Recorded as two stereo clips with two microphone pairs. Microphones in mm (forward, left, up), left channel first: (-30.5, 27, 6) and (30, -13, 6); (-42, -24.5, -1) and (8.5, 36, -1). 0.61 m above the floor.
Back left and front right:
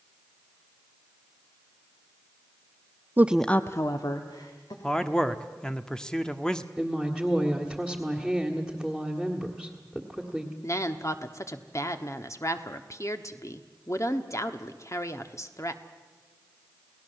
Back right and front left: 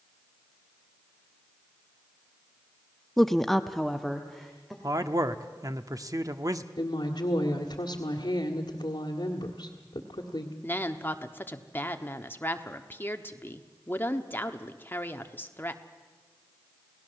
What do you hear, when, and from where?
3.2 s a woman speaking: 45° right, 0.7 m; by 4.7 s 140° left, 2 m
4.8 s a man speaking: 70° left, 0.9 m
6.8 s a woman speaking: 130° right, 1.7 m
10.6 s a woman speaking: 175° left, 1.1 m